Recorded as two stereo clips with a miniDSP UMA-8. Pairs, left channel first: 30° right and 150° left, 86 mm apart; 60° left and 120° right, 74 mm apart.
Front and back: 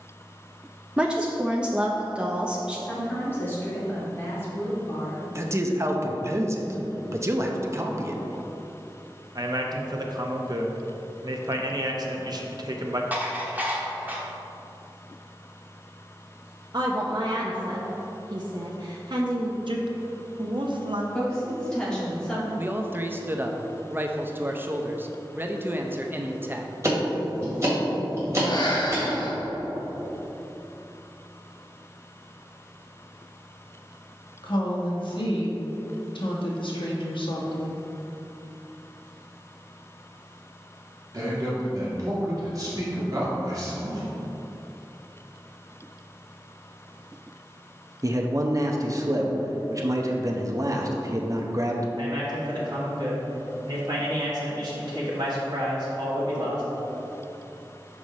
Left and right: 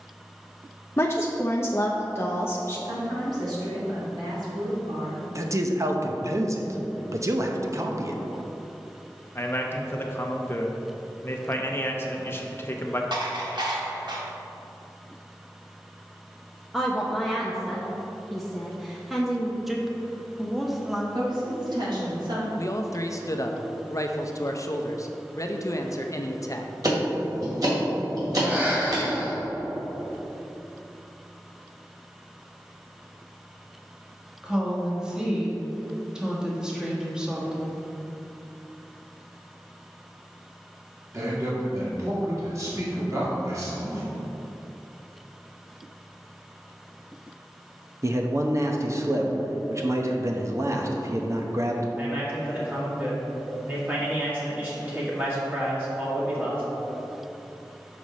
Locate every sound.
1.0 s a woman speaking: 80° left, 0.5 m
2.9 s a woman speaking: 95° right, 2 m
5.3 s a man speaking: 160° right, 0.7 m
9.3 s a man speaking: 115° left, 0.7 m
13.1 s dishes clattering: 140° right, 1.2 m
16.7 s a woman speaking: 150° left, 0.7 m
19.7 s a man speaking: 150° left, 0.9 m
21.1 s a woman speaking: 110° right, 2 m
22.6 s a man speaking: 90° left, 0.6 m
26.8 s ticking: 155° right, 2 m
28.4 s breathing: 50° right, 1.5 m
34.4 s a woman speaking: 40° right, 1.2 m
41.1 s a man speaking: 165° right, 2 m
48.0 s a man speaking: 165° right, 0.8 m
52.0 s a man speaking: straight behind, 1.7 m